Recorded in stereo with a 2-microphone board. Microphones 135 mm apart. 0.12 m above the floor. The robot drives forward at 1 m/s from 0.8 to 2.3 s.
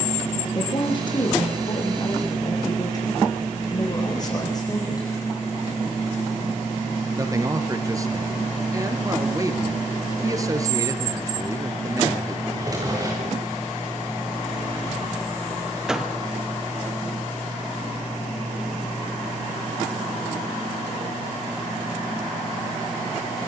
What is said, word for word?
The ground crew of the Portland Valley Air Eagle two, and they were also extended. Nothing offered just then, and while waiting, he associated naturally with the man who kept the company.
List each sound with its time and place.
0.6 s a woman speaking: 35° left (ahead or behind), 6.5 m; by 5.1 s 30° left (ahead or behind), 8 m
7.2 s a man speaking: 25° right (ahead or behind), 2.5 m
12.5 s a drawer: 25° right (ahead or behind), 7.5 m
15.9 s a door slam: 5° right (ahead or behind), 2.0 m